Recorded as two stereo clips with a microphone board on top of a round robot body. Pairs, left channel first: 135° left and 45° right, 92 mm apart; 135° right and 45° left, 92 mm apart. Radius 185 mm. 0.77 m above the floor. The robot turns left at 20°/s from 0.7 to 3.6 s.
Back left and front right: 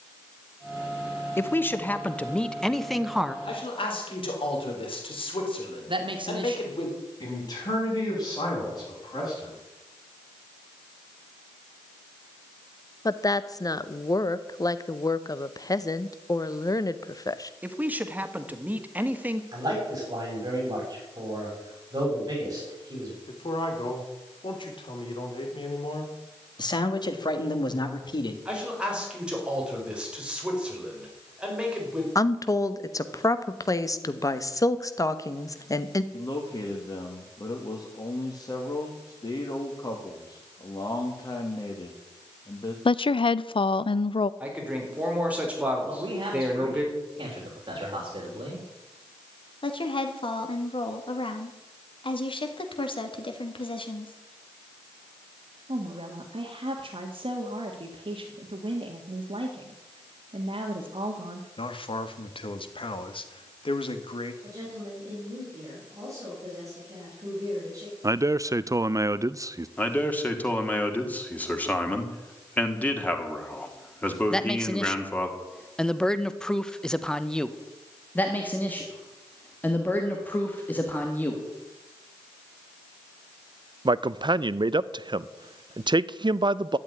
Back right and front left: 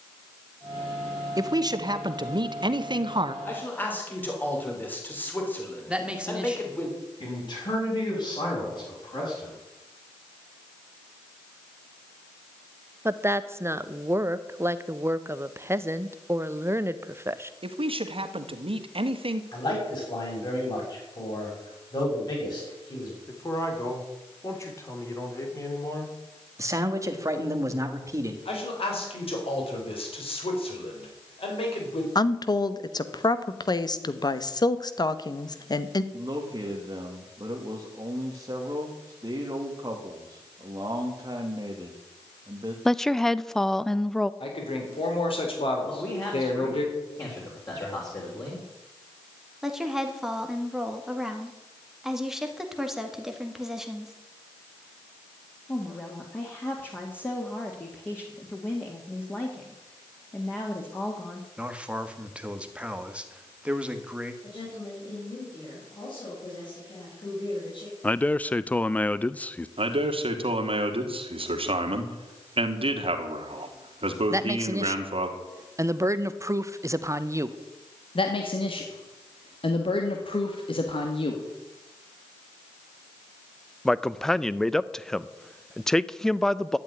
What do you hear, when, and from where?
1.4 s a woman speaking: 80° left, 1.2 m; by 3.4 s 40° left, 1.2 m
3.5 s a man speaking: 155° left, 4 m
5.9 s a man speaking: 35° right, 1.8 m
7.2 s a man speaking: 175° right, 6 m
13.1 s a woman speaking: 100° left, 0.9 m
17.6 s a woman speaking: 30° left, 1.4 m
19.5 s a man speaking: 95° right, 7.5 m
23.3 s a man speaking: 165° left, 3 m
26.6 s a man speaking: 100° left, 1.9 m
28.4 s a man speaking: 125° right, 4.5 m
32.1 s a woman speaking: 175° right, 1.2 m
36.1 s a man speaking: 95° left, 2 m
42.9 s a woman speaking: 140° left, 0.6 m
44.4 s a man speaking: 120° right, 4 m
45.9 s a man speaking: 85° right, 3.5 m
49.6 s a woman speaking: 130° left, 2 m
55.7 s a woman speaking: 70° right, 1.9 m
61.6 s a man speaking: 120° left, 1.6 m
64.4 s a woman speaking: 100° right, 6.5 m
68.0 s a man speaking: 70° right, 0.6 m
69.8 s a man speaking: 65° left, 1.8 m
74.3 s a man speaking: 60° left, 1.1 m
78.2 s a man speaking: 155° right, 1.7 m
83.8 s a man speaking: 50° right, 0.7 m